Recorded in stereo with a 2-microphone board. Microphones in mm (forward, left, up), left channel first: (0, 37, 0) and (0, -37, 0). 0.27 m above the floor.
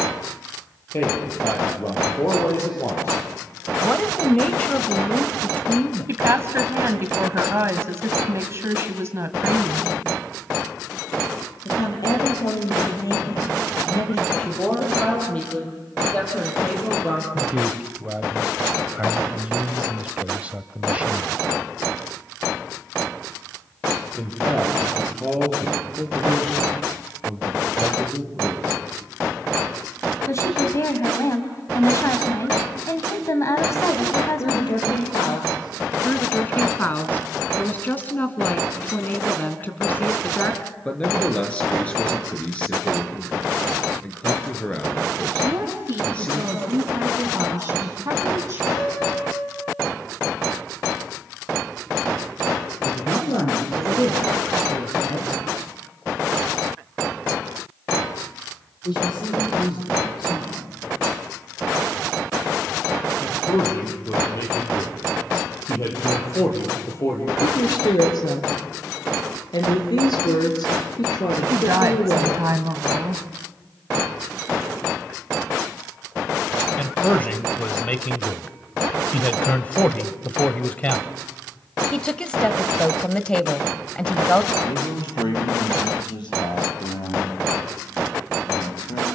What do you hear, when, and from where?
0.9 s a man speaking: 35° left (ahead or behind), 6.5 m
3.8 s a woman speaking: 20° left (ahead or behind), 1.0 m
6.1 s a woman speaking: 40° right (ahead or behind), 1.9 m
11.7 s a woman speaking: 55° left (ahead or behind), 6 m
14.3 s a woman speaking: 20° left (ahead or behind), 8.5 m
17.4 s a man speaking: 20° right (ahead or behind), 0.9 m
24.1 s a man speaking: 5° left (ahead or behind), 6.5 m
30.3 s a woman speaking: 45° left (ahead or behind), 2.0 m
34.4 s a woman speaking: 80° left, 7.5 m
36.0 s a woman speaking: 25° left (ahead or behind), 2.5 m
40.9 s a man speaking: 15° left (ahead or behind), 3.5 m
45.4 s a woman speaking: 50° right (ahead or behind), 5 m
48.8 s a piano: 70° left (ahead or behind), 8.5 m
52.8 s a woman speaking: 55° left (ahead or behind), 5.5 m
58.9 s a man speaking: 80° left, 9.5 m
63.2 s a man speaking: 40° left (ahead or behind), 6.5 m
67.4 s a woman speaking: 65° left (ahead or behind), 4 m
71.5 s a woman speaking: 45° right (ahead or behind), 1.4 m
76.8 s a man speaking: 20° left (ahead or behind), 1.0 m
81.9 s a woman speaking: 15° left (ahead or behind), 1.1 m
84.6 s a man speaking: 80° left, 6.5 m